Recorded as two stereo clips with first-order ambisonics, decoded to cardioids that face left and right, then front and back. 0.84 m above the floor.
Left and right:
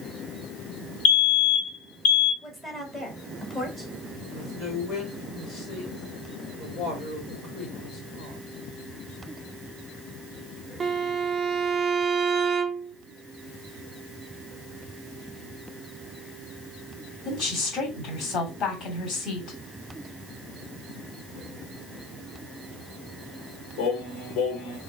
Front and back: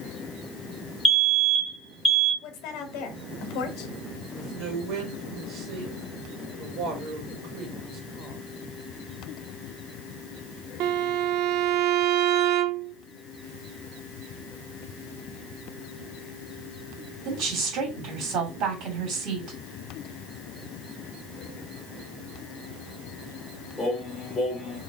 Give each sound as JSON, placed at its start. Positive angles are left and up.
{"t": 1.1, "sound": "a fire alarm", "azimuth_deg": 85, "distance_m": 2.5}
{"t": 2.4, "sound": "a woman speaking", "azimuth_deg": 15, "distance_m": 1.2}
{"t": 4.3, "sound": "a man speaking", "azimuth_deg": 145, "distance_m": 2.5}
{"t": 10.8, "sound": "a violin", "azimuth_deg": -160, "distance_m": 0.6}
{"t": 17.2, "sound": "a woman speaking", "azimuth_deg": 145, "distance_m": 2.5}
{"t": 23.8, "sound": "singing", "azimuth_deg": 80, "distance_m": 1.6}